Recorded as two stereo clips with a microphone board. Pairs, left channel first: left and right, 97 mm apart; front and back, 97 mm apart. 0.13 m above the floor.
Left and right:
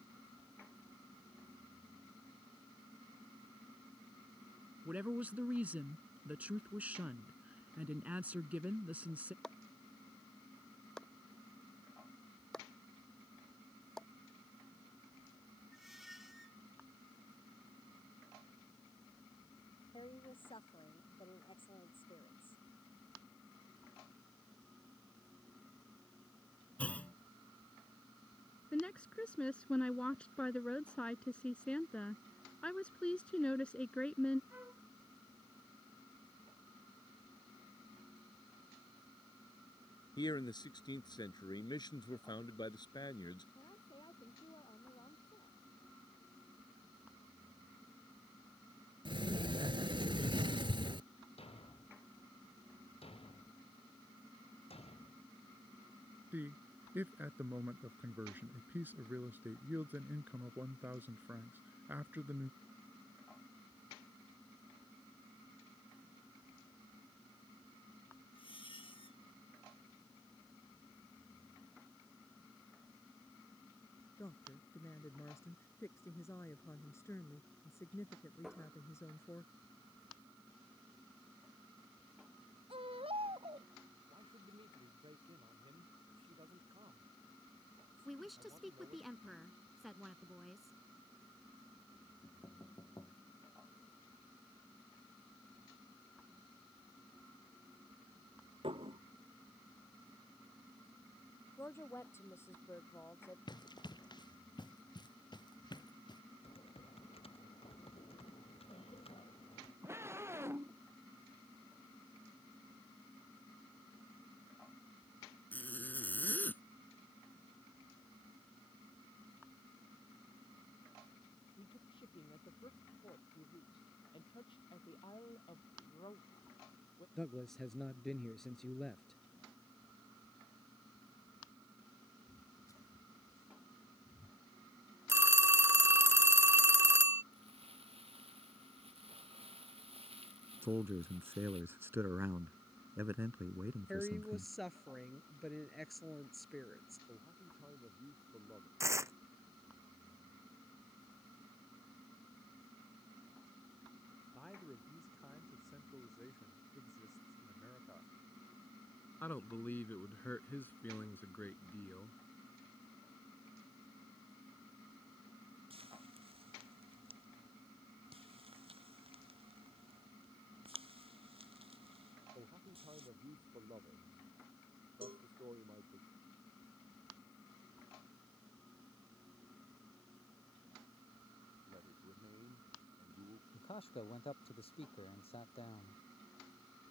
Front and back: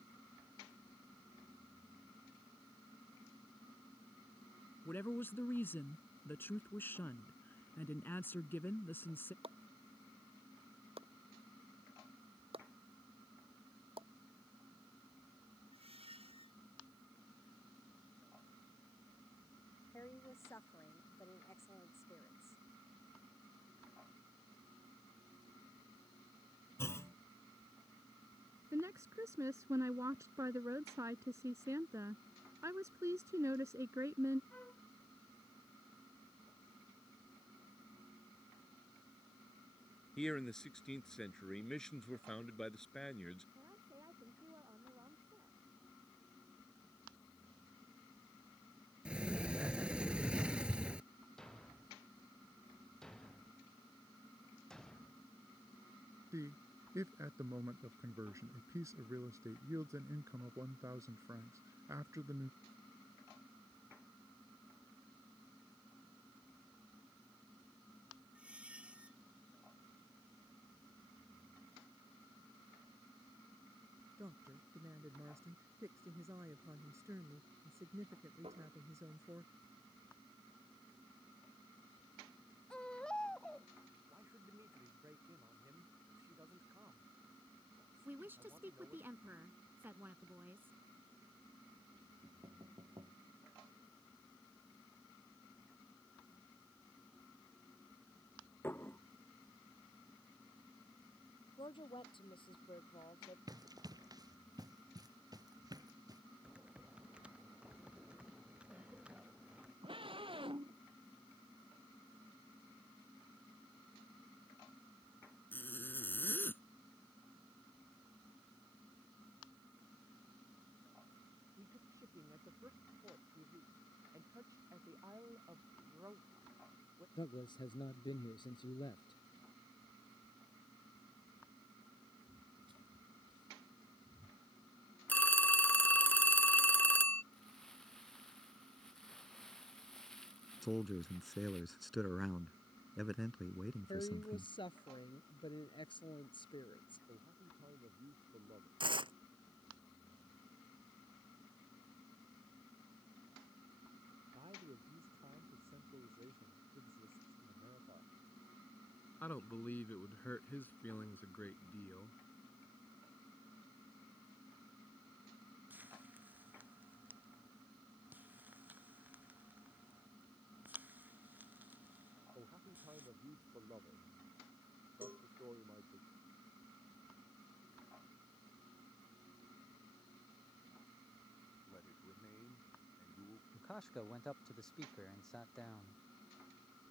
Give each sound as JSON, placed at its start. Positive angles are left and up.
{"t": 4.8, "sound": "a woman speaking", "azimuth_deg": -35}
{"t": 9.4, "sound": "chopping", "azimuth_deg": 175}
{"t": 15.7, "sound": "a squeak", "azimuth_deg": -175}
{"t": 19.9, "sound": "a woman speaking", "azimuth_deg": 65}
{"t": 26.8, "sound": "a clunk", "azimuth_deg": 30}
{"t": 28.7, "sound": "a woman speaking", "azimuth_deg": 160}
{"t": 34.5, "sound": "a flute", "azimuth_deg": -50}
{"t": 40.2, "sound": "a man speaking", "azimuth_deg": 85}
{"t": 43.5, "sound": "a woman speaking", "azimuth_deg": 125}
{"t": 49.0, "sound": "a sliding door", "azimuth_deg": -100}
{"t": 51.4, "sound": "a thud", "azimuth_deg": 85}
{"t": 56.3, "sound": "a man speaking", "azimuth_deg": -145}
{"t": 68.3, "sound": "a squeak", "azimuth_deg": 105}
{"t": 74.2, "sound": "a woman speaking", "azimuth_deg": 135}
{"t": 78.4, "sound": "dishes clattering", "azimuth_deg": -175}
{"t": 82.7, "sound": "a baby crying", "azimuth_deg": -80}
{"t": 84.1, "sound": "a man speaking", "azimuth_deg": -120}
{"t": 88.0, "sound": "a woman speaking", "azimuth_deg": 180}
{"t": 92.2, "sound": "knocking", "azimuth_deg": 140}
{"t": 98.6, "sound": "dishes clattering", "azimuth_deg": -65}
{"t": 101.6, "sound": "a woman speaking", "azimuth_deg": 25}
{"t": 103.5, "sound": "running footsteps", "azimuth_deg": 130}
{"t": 106.4, "sound": "typing on a keyboard", "azimuth_deg": 100}
{"t": 109.8, "sound": "a scream", "azimuth_deg": -155}
{"t": 115.5, "sound": "a zipper", "azimuth_deg": 40}
{"t": 121.6, "sound": "a woman speaking", "azimuth_deg": 125}
{"t": 127.2, "sound": "a man speaking", "azimuth_deg": 5}
{"t": 132.3, "sound": "footsteps", "azimuth_deg": 145}
{"t": 135.1, "sound": "a phone ringing", "azimuth_deg": -55}
{"t": 137.3, "sound": "crumpling", "azimuth_deg": -85}
{"t": 140.6, "sound": "a man speaking", "azimuth_deg": -85}
{"t": 143.9, "sound": "a woman speaking", "azimuth_deg": 0}
{"t": 147.1, "sound": "a man speaking", "azimuth_deg": 180}
{"t": 148.8, "sound": "tearing paper", "azimuth_deg": -150}
{"t": 154.3, "sound": "a man speaking", "azimuth_deg": 180}
{"t": 159.2, "sound": "a man speaking", "azimuth_deg": 45}
{"t": 165.7, "sound": "frying", "azimuth_deg": -105}
{"t": 172.3, "sound": "a man speaking", "azimuth_deg": -125}
{"t": 175.0, "sound": "a cowbell", "azimuth_deg": -110}
{"t": 181.7, "sound": "a man speaking", "azimuth_deg": -65}
{"t": 183.5, "sound": "a man speaking", "azimuth_deg": 85}